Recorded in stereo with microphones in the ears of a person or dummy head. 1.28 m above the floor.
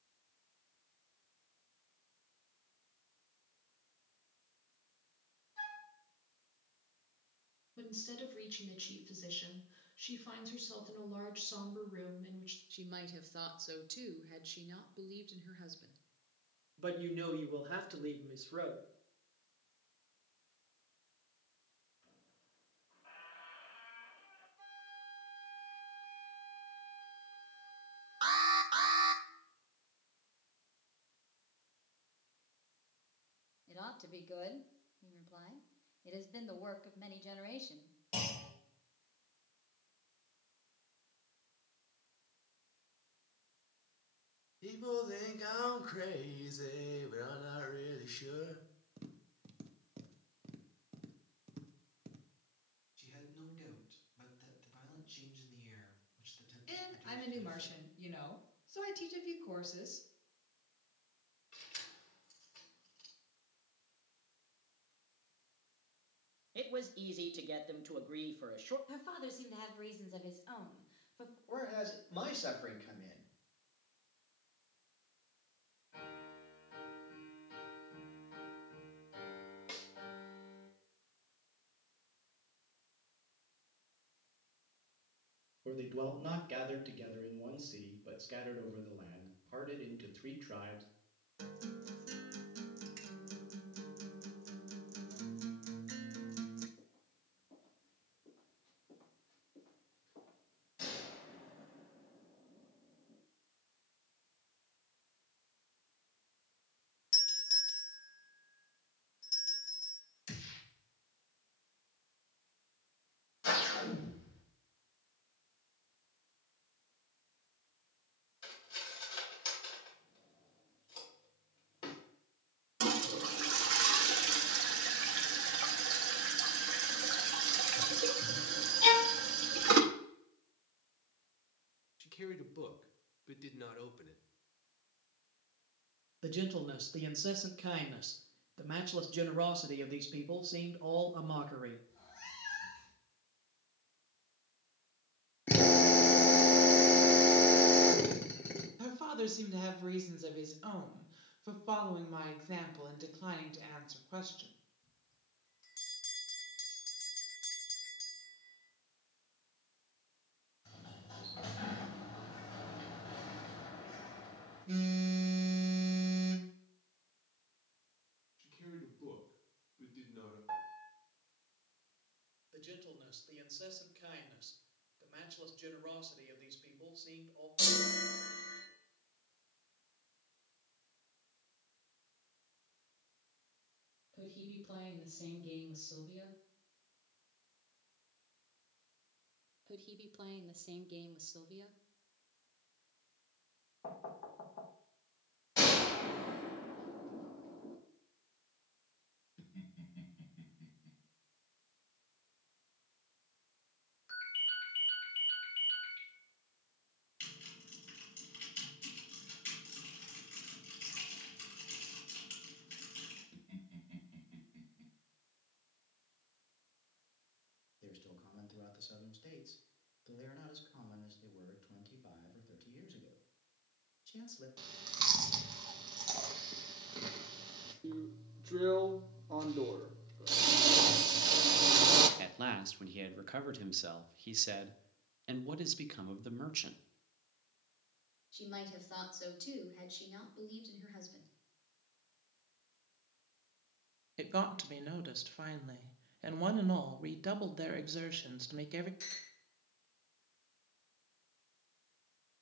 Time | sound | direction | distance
5.6 | a flute | 30° left (ahead or behind) | 2 m
7.8 | a woman speaking | 15° left (ahead or behind) | 4 m
12.7 | a woman speaking | 55° right (ahead or behind) | 0.8 m
16.8 | a woman speaking | 80° right | 1.0 m
22.0 | a squeak | 30° left (ahead or behind) | 2.5 m
24.6 | a flute | 15° right (ahead or behind) | 1.3 m
28.2 | an alarm | 30° right (ahead or behind) | 0.6 m
33.7 | a woman speaking | 15° left (ahead or behind) | 1.0 m
38.1 | a clunk | 45° left (ahead or behind) | 3.5 m
44.6 | singing | 50° left (ahead or behind) | 0.9 m
49.0 | tapping | 40° right (ahead or behind) | 0.6 m
53.0 | a man speaking | 40° left (ahead or behind) | 2.5 m
56.7 | a woman speaking | 50° left (ahead or behind) | 2.5 m
61.5 | keys jangling | 50° left (ahead or behind) | 2.5 m
66.5 | a man speaking | 60° right (ahead or behind) | 0.7 m
68.9 | a woman speaking | 25° left (ahead or behind) | 1.3 m
71.5 | a man speaking | 55° left (ahead or behind) | 2 m
75.9 | a piano | 60° left (ahead or behind) | 3 m
79.7 | a snare drum | 35° left (ahead or behind) | 1.7 m
85.7 | a man speaking | 40° right (ahead or behind) | 1.5 m
91.4 | a guitar | 80° right | 0.6 m
96.8 | footsteps | 20° left (ahead or behind) | 3.5 m
100.8 | a gunshot | 55° left (ahead or behind) | 3 m
107.1 | a doorbell | 70° left (ahead or behind) | 3 m
110.3 | a gunshot | 50° left (ahead or behind) | 4 m
113.4 | a whoosh | 75° left (ahead or behind) | 2 m
118.4 | cutlery clinking | 30° left (ahead or behind) | 3 m
122.8 | a toilet flushing | 85° right | 0.8 m
128.8 | a violin | 35° left (ahead or behind) | 0.9 m
132.0 | a man speaking | 60° left (ahead or behind) | 0.9 m
136.2 | a man speaking | 80° right | 0.6 m
141.9 | a cat meowing | 30° left (ahead or behind) | 2.5 m
145.5 | a drill | 10° left (ahead or behind) | 1.0 m
148.8 | a woman speaking | 25° right (ahead or behind) | 1.2 m
154.8 | a bell | 25° left (ahead or behind) | 2 m
160.7 | a sliding door | 35° left (ahead or behind) | 2.5 m
164.7 | a phone buzzing | 30° right (ahead or behind) | 0.7 m
168.4 | a man speaking | 30° left (ahead or behind) | 3 m
170.5 | a piano | 15° right (ahead or behind) | 1.9 m
172.5 | a man speaking | 60° right (ahead or behind) | 1.6 m
177.6 | a chime | 30° left (ahead or behind) | 3 m
184.1 | a woman speaking | 45° left (ahead or behind) | 2.5 m
189.7 | a woman speaking | 30° right (ahead or behind) | 0.6 m
193.8 | knocking | 45° left (ahead or behind) | 0.9 m
195.6 | a gunshot | 20° left (ahead or behind) | 3.5 m
199.4 | laughter | 50° left (ahead or behind) | 4 m
204.1 | a ringtone | 75° left (ahead or behind) | 3.5 m
207.2 | typing on a keyboard | 15° left (ahead or behind) | 4 m
213.3 | laughter | 30° right (ahead or behind) | 1.6 m
217.8 | a man speaking | 75° left (ahead or behind) | 1.8 m
224.6 | chewing | 25° right (ahead or behind) | 0.7 m
227.8 | a drill | 20° right (ahead or behind) | 0.6 m
232.2 | a man speaking | 50° right (ahead or behind) | 0.6 m
238.3 | a woman speaking | 85° left | 2.5 m
244.2 | a woman speaking | 50° right (ahead or behind) | 0.5 m
249.0 | a clink | 50° left (ahead or behind) | 2.5 m